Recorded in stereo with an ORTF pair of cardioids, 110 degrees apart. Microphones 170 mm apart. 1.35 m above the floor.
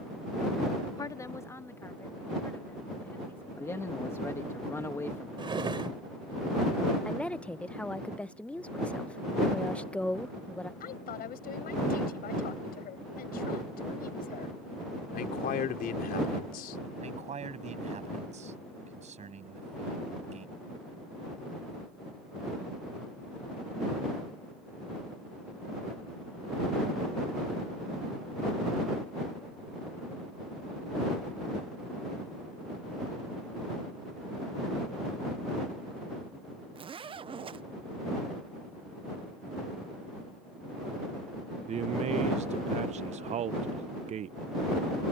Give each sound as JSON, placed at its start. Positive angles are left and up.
{"t": 1.0, "sound": "a woman speaking", "azimuth_deg": 20}
{"t": 3.6, "sound": "a man speaking", "azimuth_deg": 15}
{"t": 5.4, "sound": "a drawer", "azimuth_deg": -30}
{"t": 7.0, "sound": "a woman speaking", "azimuth_deg": 5}
{"t": 10.8, "sound": "a woman speaking", "azimuth_deg": 60}
{"t": 15.1, "sound": "a man speaking", "azimuth_deg": 60}
{"t": 17.0, "sound": "a man speaking", "azimuth_deg": -40}
{"t": 36.8, "sound": "a zipper", "azimuth_deg": -30}
{"t": 41.7, "sound": "a man speaking", "azimuth_deg": -40}